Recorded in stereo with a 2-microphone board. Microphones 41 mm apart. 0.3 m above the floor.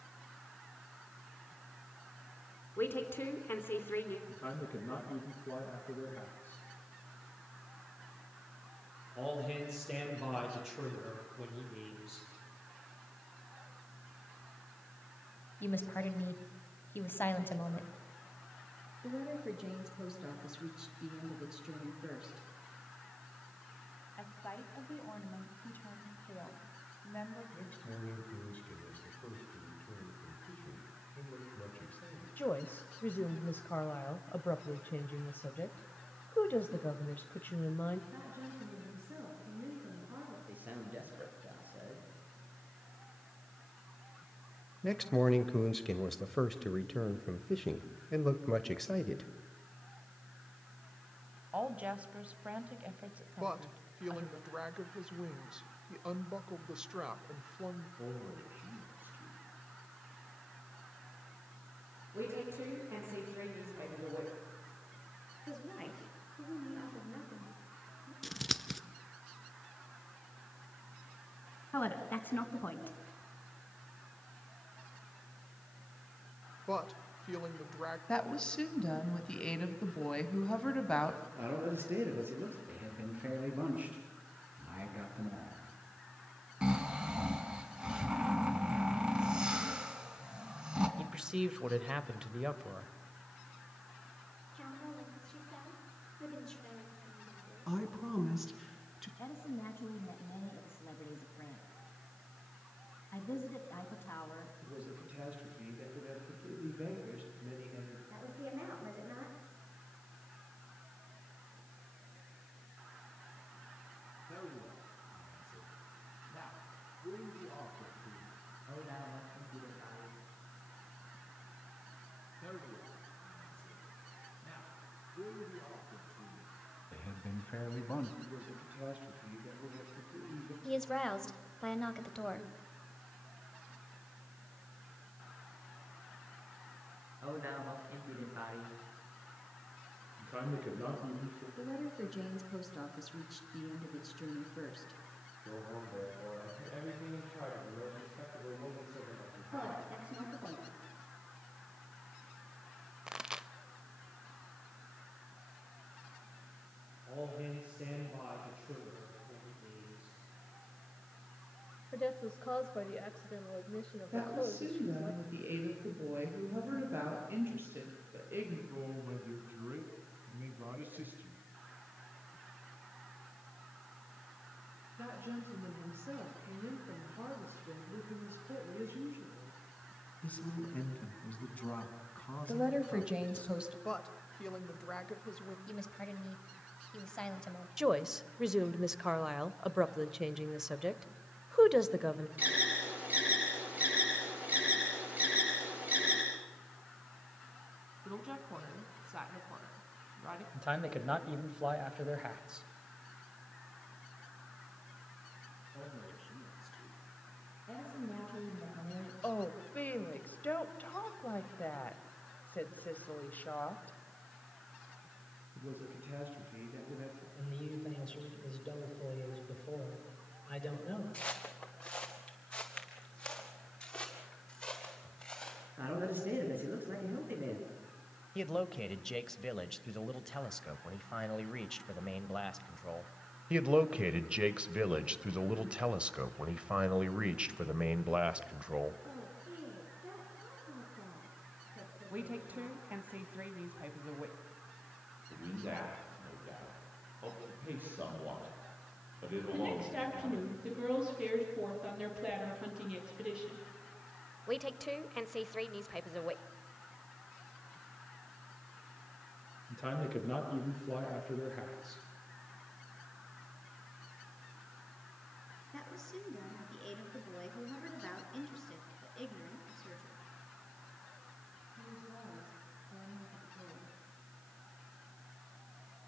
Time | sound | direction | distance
2.8 | a woman speaking | 65° left (ahead or behind) | 3 m
4.3 | a man speaking | 35° left (ahead or behind) | 3.5 m
9.2 | a man speaking | 15° right (ahead or behind) | 8 m
15.6 | a woman speaking | 55° left (ahead or behind) | 2 m
19.0 | a woman speaking | 20° right (ahead or behind) | 4.5 m
24.2 | a woman speaking | 45° left (ahead or behind) | 2.5 m
27.5 | a man speaking | 35° left (ahead or behind) | 5 m
32.4 | a woman speaking | 45° left (ahead or behind) | 1.2 m
38.1 | a woman speaking | 75° right (ahead or behind) | 5 m
40.5 | a man speaking | 50° right (ahead or behind) | 5.5 m
44.8 | a man speaking | 5° left (ahead or behind) | 1.0 m
51.5 | a woman speaking | 35° right (ahead or behind) | 1.6 m
53.4 | a woman speaking | 20° right (ahead or behind) | 1.0 m
58.0 | a man speaking | 55° right (ahead or behind) | 4 m
62.1 | a woman speaking | 80° right | 9.5 m
65.5 | a woman speaking | centre (ahead or behind) | 6.5 m
68.2 | scissors | 5° left (ahead or behind) | 1.1 m
71.7 | a woman speaking | 50° left (ahead or behind) | 3 m
76.7 | a woman speaking | centre (ahead or behind) | 1.1 m
78.1 | a woman speaking | 20° left (ahead or behind) | 2 m
81.4 | a man speaking | 70° right (ahead or behind) | 5 m
82.7 | a man speaking | 35° right (ahead or behind) | 6 m
86.6 | snoring | 20° right (ahead or behind) | 2.5 m
91.0 | a man speaking | 20° right (ahead or behind) | 1.4 m
94.5 | a woman speaking | 10° left (ahead or behind) | 9 m
97.7 | a woman speaking | 10° right (ahead or behind) | 4 m
99.2 | a woman speaking | 65° left (ahead or behind) | 2.5 m
104.6 | a man speaking | 35° right (ahead or behind) | 8 m
108.1 | a woman speaking | 75° right (ahead or behind) | 6 m
114.3 | a man speaking | 15° left (ahead or behind) | 3.5 m
118.7 | a man speaking | 45° right (ahead or behind) | 5 m
122.4 | a man speaking | 10° left (ahead or behind) | 5 m
126.9 | a man speaking | 40° left (ahead or behind) | 1.6 m
128.2 | a man speaking | 35° right (ahead or behind) | 6.5 m
130.6 | a woman speaking | 10° left (ahead or behind) | 1.7 m
137.2 | a man speaking | 60° right (ahead or behind) | 5 m
140.2 | a man speaking | 40° right (ahead or behind) | 5.5 m
141.6 | a woman speaking | centre (ahead or behind) | 3 m
145.4 | a man speaking | centre (ahead or behind) | 7.5 m
149.5 | a woman speaking | 35° right (ahead or behind) | 10 m
153.1 | a pop | 20° right (ahead or behind) | 0.6 m
157.1 | a man speaking | 35° right (ahead or behind) | 5.5 m
161.9 | a woman speaking | 20° left (ahead or behind) | 1.2 m
164.1 | a woman speaking | 70° right (ahead or behind) | 7 m
168.7 | a man speaking | 50° right (ahead or behind) | 3.5 m
175.0 | a woman speaking | 75° right (ahead or behind) | 5 m
180.2 | a man speaking | 35° left (ahead or behind) | 3.5 m
182.5 | a woman speaking | 25° right (ahead or behind) | 2 m
183.8 | a woman speaking | 15° left (ahead or behind) | 1.4 m
185.7 | a woman speaking | 20° left (ahead or behind) | 2 m
187.8 | a woman speaking | 10° right (ahead or behind) | 0.9 m
192.4 | an alarm | 50° right (ahead or behind) | 9.5 m
198.1 | a woman speaking | 25° right (ahead or behind) | 2.5 m
200.5 | a man speaking | 20° right (ahead or behind) | 1.7 m
205.7 | a man speaking | 5° right (ahead or behind) | 5 m
207.7 | a woman speaking | 10° left (ahead or behind) | 6 m
209.2 | a woman speaking | 40° left (ahead or behind) | 1.8 m
215.6 | a man speaking | 55° right (ahead or behind) | 5.5 m
217.3 | a man speaking | 20° left (ahead or behind) | 8 m
221.1 | footsteps | 25° left (ahead or behind) | 3 m
225.8 | a man speaking | 55° right (ahead or behind) | 5.5 m
228.3 | a man speaking | 10° left (ahead or behind) | 1.1 m
233.5 | a man speaking | 30° right (ahead or behind) | 1.2 m
239.0 | a woman speaking | 55° right (ahead or behind) | 3.5 m
242.1 | a woman speaking | 45° right (ahead or behind) | 1.5 m
245.3 | a man speaking | 50° right (ahead or behind) | 8.5 m
249.5 | a woman speaking | 25° right (ahead or behind) | 6.5 m
254.5 | a woman speaking | centre (ahead or behind) | 0.9 m
259.7 | a man speaking | 5° left (ahead or behind) | 5.5 m
265.7 | a woman speaking | 10° left (ahead or behind) | 4.5 m
271.8 | a woman speaking | 35° right (ahead or behind) | 5.5 m